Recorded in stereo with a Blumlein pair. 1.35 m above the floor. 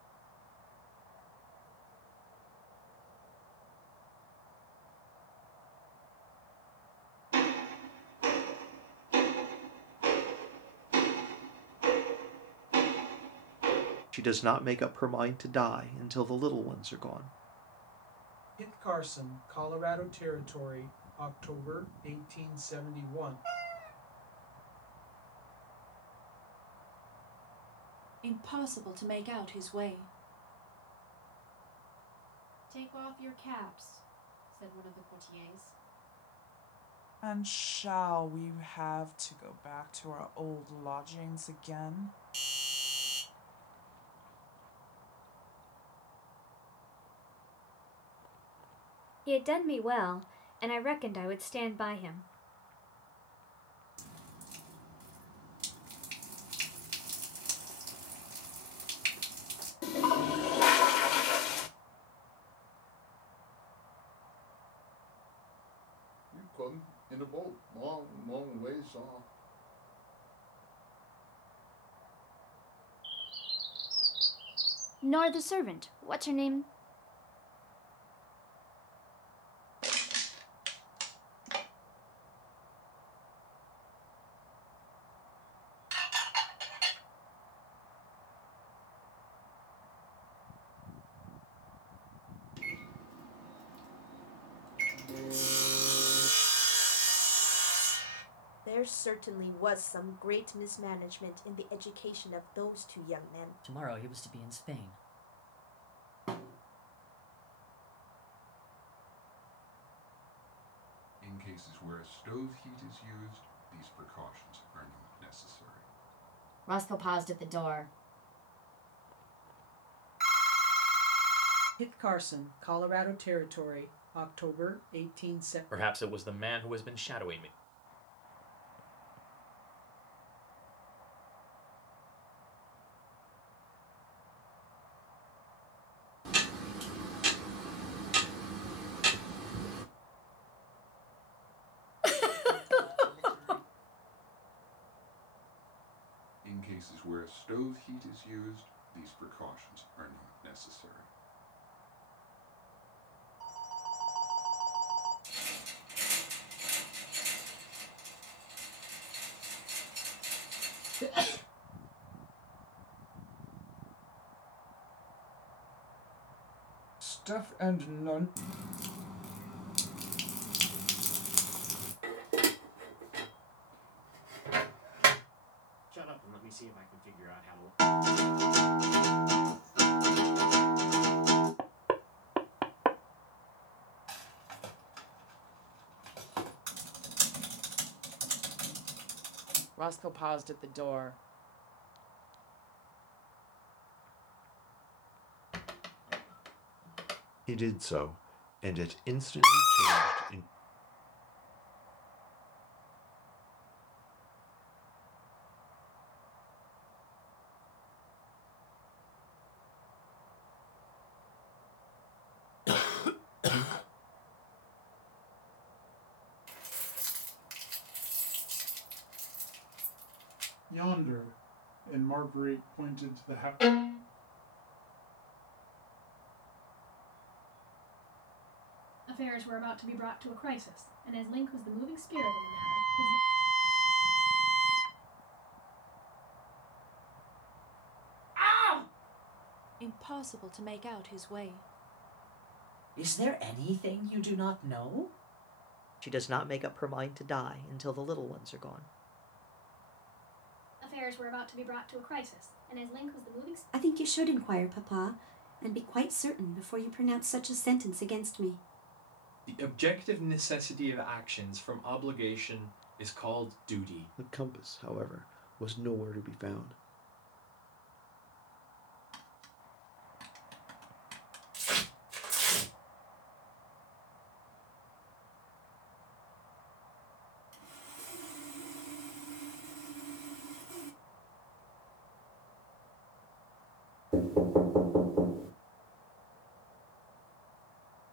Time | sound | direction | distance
7.3 | ticking | 60° right | 0.7 m
14.1 | a man speaking | 35° right | 0.8 m
18.6 | a woman speaking | 50° right | 2.5 m
23.4 | a cat meowing | 45° right | 2.0 m
28.2 | a woman speaking | 40° right | 1.5 m
32.7 | a woman speaking | 60° right | 2 m
37.2 | a woman speaking | 35° left | 0.7 m
42.3 | a doorbell | 35° right | 1.4 m
49.3 | a woman speaking | 5° left | 0.8 m
54.0 | dripping | 55° right | 2.5 m
59.8 | a toilet flushing | 35° left | 0.5 m
66.3 | a man speaking | 35° right | 2 m
73.0 | a bird | 35° right | 2.5 m
75.0 | a woman speaking | 10° left | 0.5 m
79.8 | crushing | 45° right | 0.9 m
85.9 | dishes clattering | 50° right | 2 m
92.6 | a microwave | 40° right | 0.9 m
95.3 | sawing | 65° right | 0.9 m
98.7 | a woman speaking | 65° left | 0.6 m
103.6 | a man speaking | straight ahead | 1.0 m
106.3 | a thud | 20° right | 2.0 m
111.2 | a man speaking | 25° right | 2.5 m
116.7 | a woman speaking | 20° right | 2.0 m
120.2 | a phone ringing | 25° right | 2 m
121.8 | a woman speaking | 55° right | 0.9 m
125.7 | a man speaking | 10° right | 1.0 m
136.2 | ticking | 30° right | 1.1 m
142.0 | a giggle | 5° left | 0.9 m
146.4 | a man speaking | 60° right | 1.4 m
153.4 | a phone ringing | 25° right | 1.5 m
155.2 | a rattle | 40° right | 2.5 m
161.0 | a sneeze | 5° right | 1.5 m
167.0 | a man speaking | 5° right | 1.1 m
168.4 | dripping | 5° right | 1.3 m
172.0 | dishes clattering | 55° right | 1.0 m
175.9 | a man speaking | 45° right | 2.5 m
177.8 | a guitar | 50° right | 1.8 m
181.6 | knocking | 15° right | 0.7 m
184.1 | a rattle | 25° right | 2.5 m
186.7 | typing on a keyboard | 50° right | 2.5 m
189.8 | a woman speaking | 40° right | 0.6 m
195.5 | a squeak | 5° right | 1.0 m
197.5 | a man speaking | straight ahead | 0.7 m
199.4 | a scream | 15° left | 0.6 m
212.7 | a cough | 60° left | 0.6 m
216.5 | keys jangling | 30° right | 1.9 m
220.7 | a man speaking | 65° right | 1.7 m
223.6 | a violin | 20° left | 0.7 m
229.1 | a woman speaking | 60° right | 2 m
232.2 | a trumpet | straight ahead | 1.1 m
238.4 | a shout | 50° right | 1.1 m
239.8 | a woman speaking | 5° right | 0.8 m
243.0 | a man speaking | 50° right | 1.8 m
246.0 | a man speaking | 10° left | 0.6 m
250.8 | a woman speaking | 45° right | 2 m
253.7 | a woman speaking | 35° right | 1.3 m
259.5 | a man speaking | 50° right | 1.5 m
264.2 | a man speaking | 5° right | 0.8 m
269.1 | tapping | 30° right | 2.5 m
271.5 | tearing paper | 30° right | 2 m
277.5 | sawing | 50° right | 2.5 m
284.1 | knocking | 20° right | 1.0 m